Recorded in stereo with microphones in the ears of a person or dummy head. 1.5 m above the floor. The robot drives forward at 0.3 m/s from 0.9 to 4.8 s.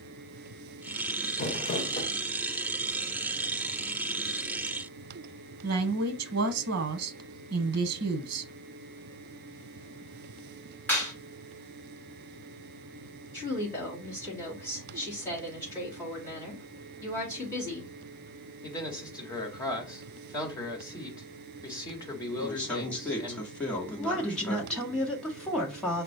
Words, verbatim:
Language was lost in disuse. Truly though, Mister Noakes, she said in a straightforward manner, you are too busy. He then assisted her across, found her a seat, received her bewildered well, seven states and have failed in Why did you not tell me of it before, Father?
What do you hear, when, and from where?
1.4 s crumpling: 30° left (ahead or behind), 1.3 m; by 2.1 s 25° left (ahead or behind), 1.5 m
5.6 s a woman speaking: 85° right, 1.0 m
10.9 s a clap: 5° left (ahead or behind), 1.6 m
13.3 s a woman speaking: 15° left (ahead or behind), 3 m
18.6 s a man speaking: 15° left (ahead or behind), 1.3 m
22.4 s a man speaking: 5° left (ahead or behind), 1.1 m
24.0 s a woman speaking: centre (ahead or behind), 1.0 m